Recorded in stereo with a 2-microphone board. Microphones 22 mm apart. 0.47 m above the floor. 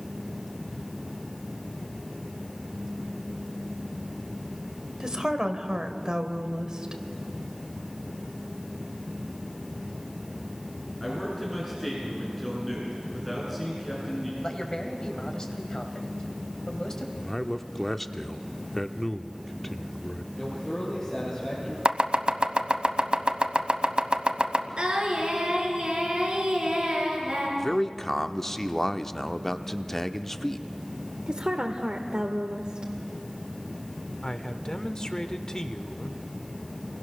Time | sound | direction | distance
5.0 | a woman speaking | 35° right (ahead or behind) | 1.7 m
11.0 | a man speaking | centre (ahead or behind) | 6 m
14.4 | a man speaking | 30° left (ahead or behind) | 2.5 m
17.2 | a man speaking | 10° left (ahead or behind) | 0.7 m
20.3 | a man speaking | 15° left (ahead or behind) | 9 m
21.9 | chopping | 50° right (ahead or behind) | 1.0 m
24.8 | singing | 50° right (ahead or behind) | 4.5 m
27.6 | a man speaking | 15° left (ahead or behind) | 0.7 m
31.3 | a woman speaking | 50° right (ahead or behind) | 1.1 m
34.2 | a man speaking | 30° left (ahead or behind) | 1.1 m